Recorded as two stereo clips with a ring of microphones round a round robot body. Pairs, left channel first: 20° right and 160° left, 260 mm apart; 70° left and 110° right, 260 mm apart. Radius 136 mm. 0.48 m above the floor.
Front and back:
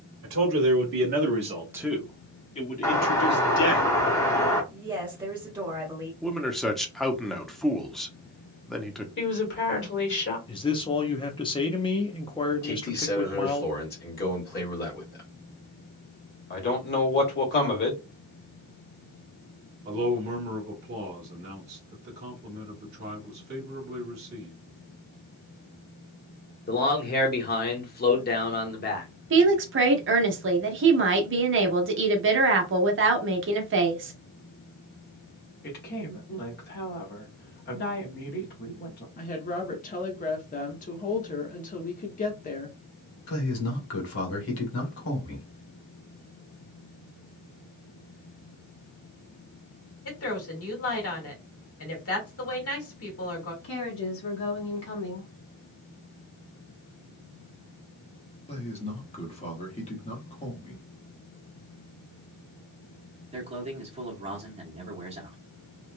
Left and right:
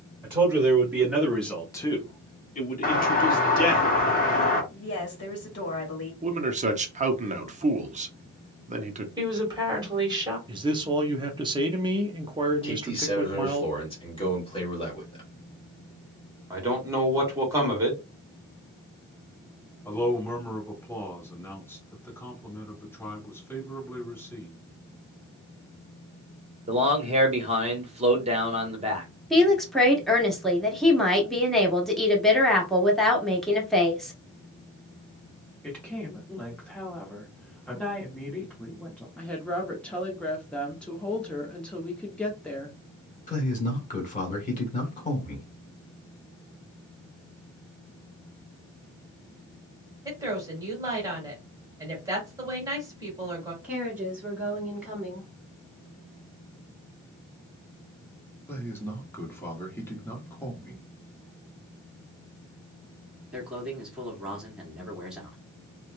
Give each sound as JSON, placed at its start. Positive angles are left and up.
{"t": 0.2, "sound": "a man speaking", "azimuth_deg": 175, "distance_m": 1.3}
{"t": 2.8, "sound": "a doorbell", "azimuth_deg": 50, "distance_m": 1.3}
{"t": 4.7, "sound": "a woman speaking", "azimuth_deg": 90, "distance_m": 1.2}
{"t": 6.2, "sound": "a man speaking", "azimuth_deg": -110, "distance_m": 0.7}
{"t": 9.2, "sound": "a woman speaking", "azimuth_deg": -45, "distance_m": 1.8}
{"t": 10.5, "sound": "a man speaking", "azimuth_deg": -65, "distance_m": 0.7}
{"t": 12.6, "sound": "a man speaking", "azimuth_deg": 5, "distance_m": 1.7}
{"t": 16.5, "sound": "a man speaking", "azimuth_deg": -40, "distance_m": 1.6}
{"t": 19.9, "sound": "a man speaking", "azimuth_deg": 145, "distance_m": 1.6}
{"t": 26.7, "sound": "a man speaking", "azimuth_deg": -55, "distance_m": 1.2}
{"t": 29.3, "sound": "a woman speaking", "azimuth_deg": 155, "distance_m": 1.0}
{"t": 35.6, "sound": "a woman speaking", "azimuth_deg": -15, "distance_m": 1.0}
{"t": 39.2, "sound": "a woman speaking", "azimuth_deg": -15, "distance_m": 0.7}
{"t": 43.3, "sound": "a man speaking", "azimuth_deg": 10, "distance_m": 1.7}
{"t": 50.0, "sound": "a woman speaking", "azimuth_deg": -40, "distance_m": 1.7}
{"t": 53.6, "sound": "a woman speaking", "azimuth_deg": -30, "distance_m": 1.3}
{"t": 58.5, "sound": "a man speaking", "azimuth_deg": 0, "distance_m": 1.4}
{"t": 63.3, "sound": "a man speaking", "azimuth_deg": 165, "distance_m": 1.4}